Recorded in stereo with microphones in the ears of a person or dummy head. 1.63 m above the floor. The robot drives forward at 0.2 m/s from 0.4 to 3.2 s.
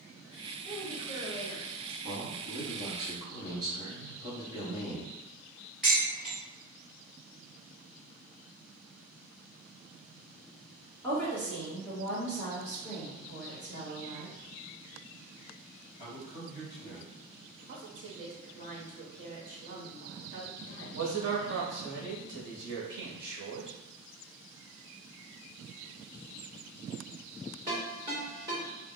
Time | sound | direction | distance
0.7 | a woman speaking | 45° left (ahead or behind) | 0.9 m
2.0 | a man speaking | 55° left (ahead or behind) | 1.0 m
5.8 | dishes clattering | centre (ahead or behind) | 1.7 m
11.0 | a woman speaking | 15° left (ahead or behind) | 1.0 m
16.0 | a man speaking | 50° left (ahead or behind) | 1.4 m
17.4 | a woman speaking | 40° right (ahead or behind) | 0.8 m
20.9 | a man speaking | 55° right (ahead or behind) | 0.7 m
27.7 | a ringtone | 25° right (ahead or behind) | 1.2 m